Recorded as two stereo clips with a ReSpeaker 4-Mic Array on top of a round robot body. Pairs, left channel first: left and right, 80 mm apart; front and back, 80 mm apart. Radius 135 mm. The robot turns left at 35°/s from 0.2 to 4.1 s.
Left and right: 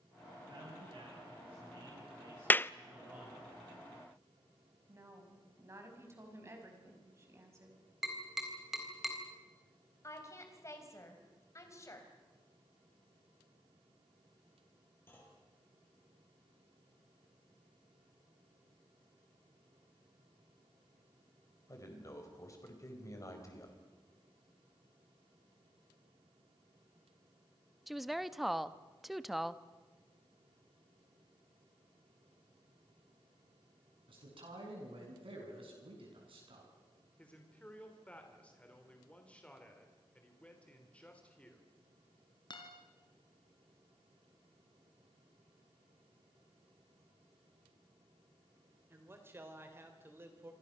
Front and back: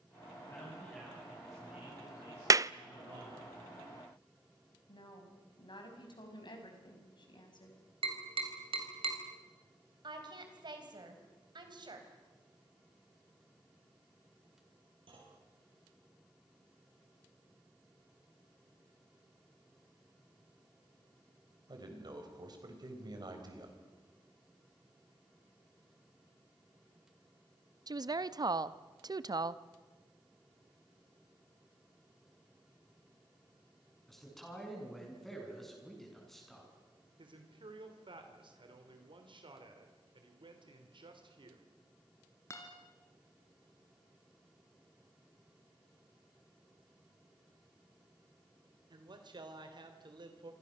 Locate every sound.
0.5 s a man speaking: 55° right, 6.5 m; by 3.4 s 160° right, 6.5 m
2.5 s a clap: 150° left, 0.6 m; by 2.7 s 145° left, 0.6 m
4.9 s a woman speaking: 30° right, 5.5 m
8.0 s tapping: 175° right, 4 m
10.0 s a woman speaking: 145° left, 4 m
15.1 s a clunk: 155° left, 8 m
21.7 s a man speaking: 140° left, 4.5 m
27.9 s a woman speaking: straight behind, 0.9 m
34.1 s a man speaking: 90° right, 7.5 m
37.2 s a man speaking: 165° left, 3 m
42.5 s a guitar: 60° left, 3 m
48.9 s a man speaking: 150° right, 3 m